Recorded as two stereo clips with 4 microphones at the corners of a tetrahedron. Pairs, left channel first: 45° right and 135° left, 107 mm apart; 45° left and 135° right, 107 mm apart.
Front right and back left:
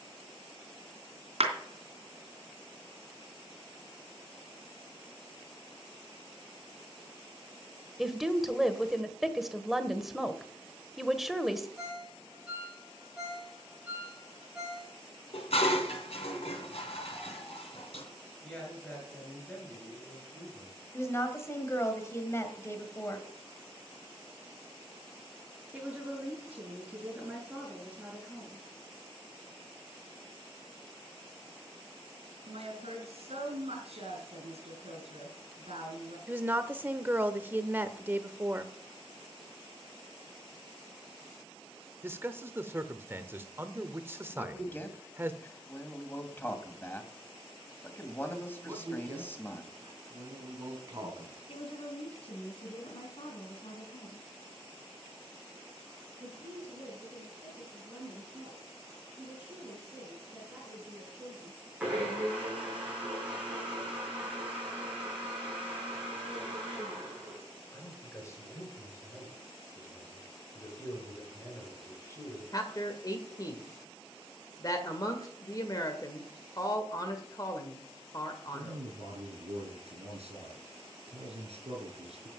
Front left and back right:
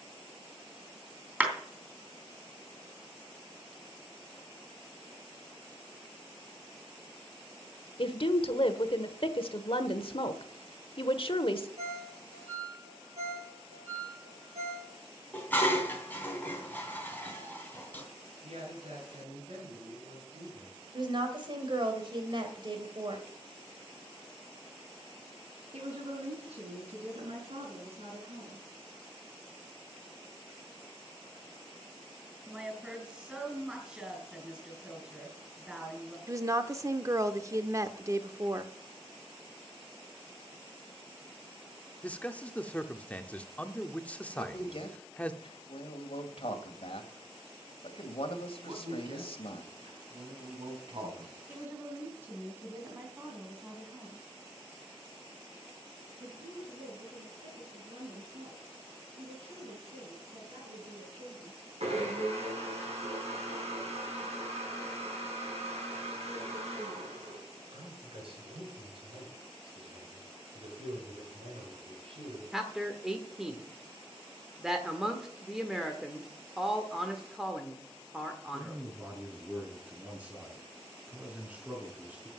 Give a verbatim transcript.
If doomed to live within the thickest of London smoke, you would surely... It was not the same girl that he had met the day before. It was a relief to me to hear that my father was not at home. I have heard so much of, said Mister Pilcher, value of... It was not the same girl that he had met the day before. Discusses the circumstances under which society get has... Well, we won't talk of that. But can one of us restrain a smile? Well, we won't talk of it. It was a relief to me to hear that my father was not at home. It seemed to live within the thickest of London smoke. You would surely say that that would be your children. Chapter eighteen. That amongst the Americans, all honest callings are honorable. The body of the word to one side. He was in struggle to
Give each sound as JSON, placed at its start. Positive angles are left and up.
{"t": 1.4, "sound": "a clap", "azimuth_deg": 150, "distance_m": 3.0}
{"t": 8.0, "sound": "a woman speaking", "azimuth_deg": 50, "distance_m": 1.2}
{"t": 11.8, "sound": "a ringtone", "azimuth_deg": -145, "distance_m": 6.5}
{"t": 15.3, "sound": "dishes clattering", "azimuth_deg": -30, "distance_m": 3.0}
{"t": 18.4, "sound": "a man speaking", "azimuth_deg": -125, "distance_m": 6.0}
{"t": 20.9, "sound": "a woman speaking", "azimuth_deg": -105, "distance_m": 2.5}
{"t": 25.7, "sound": "a woman speaking", "azimuth_deg": -150, "distance_m": 7.0}
{"t": 32.5, "sound": "a woman speaking", "azimuth_deg": 145, "distance_m": 4.0}
{"t": 36.3, "sound": "a woman speaking", "azimuth_deg": -165, "distance_m": 0.9}
{"t": 42.0, "sound": "a man speaking", "azimuth_deg": 105, "distance_m": 0.9}
{"t": 44.3, "sound": "a man speaking", "azimuth_deg": 25, "distance_m": 2.0}
{"t": 48.6, "sound": "a man speaking", "azimuth_deg": -170, "distance_m": 4.0}
{"t": 51.5, "sound": "a woman speaking", "azimuth_deg": -65, "distance_m": 3.5}
{"t": 56.2, "sound": "a woman speaking", "azimuth_deg": -150, "distance_m": 5.5}
{"t": 61.8, "sound": "a blender", "azimuth_deg": -145, "distance_m": 6.0}
{"t": 67.7, "sound": "a man speaking", "azimuth_deg": -105, "distance_m": 5.5}
{"t": 72.5, "sound": "a man speaking", "azimuth_deg": -50, "distance_m": 1.5}
{"t": 78.5, "sound": "a man speaking", "azimuth_deg": 150, "distance_m": 5.0}